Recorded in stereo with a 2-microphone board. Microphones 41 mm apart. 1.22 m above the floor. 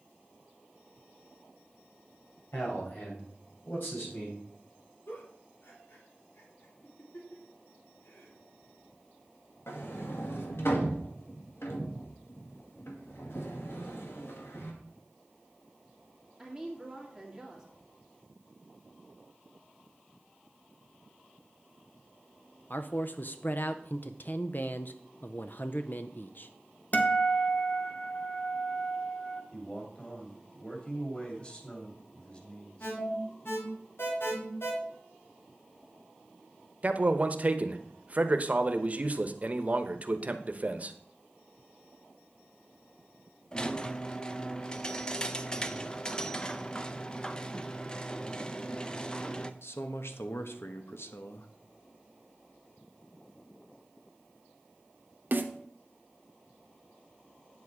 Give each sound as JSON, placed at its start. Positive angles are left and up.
{"t": 2.5, "sound": "a man speaking", "side_deg": 65, "distance_m": 6.0}
{"t": 5.1, "sound": "a giggle", "side_deg": 80, "distance_m": 3.0}
{"t": 9.7, "sound": "a sliding door", "side_deg": 80, "distance_m": 2.0}
{"t": 16.4, "sound": "a woman speaking", "side_deg": 0, "distance_m": 2.0}
{"t": 22.7, "sound": "a man speaking", "side_deg": 50, "distance_m": 0.5}
{"t": 26.9, "sound": "a guitar", "side_deg": 40, "distance_m": 1.2}
{"t": 29.5, "sound": "a man speaking", "side_deg": 30, "distance_m": 3.0}
{"t": 32.8, "sound": "an alarm", "side_deg": 70, "distance_m": 3.5}
{"t": 36.8, "sound": "a man speaking", "side_deg": -35, "distance_m": 0.9}
{"t": 43.5, "sound": "a squeak", "side_deg": 20, "distance_m": 0.6}
{"t": 49.6, "sound": "a man speaking", "side_deg": 80, "distance_m": 1.1}
{"t": 55.3, "sound": "a snare drum", "side_deg": -50, "distance_m": 1.0}